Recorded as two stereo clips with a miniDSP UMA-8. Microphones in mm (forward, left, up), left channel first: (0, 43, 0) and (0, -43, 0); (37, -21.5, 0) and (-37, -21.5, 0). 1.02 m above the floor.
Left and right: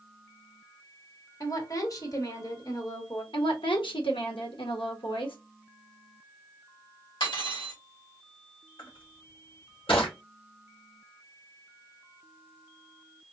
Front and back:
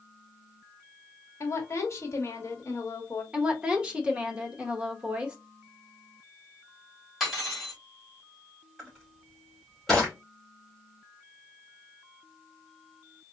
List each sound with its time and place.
1.4 s a woman speaking: 45° left, 1.1 m
3.3 s a woman speaking: 105° left, 0.9 m
7.2 s cutlery clinking: 95° left, 2 m
8.8 s crushing: 90° left, 2.5 m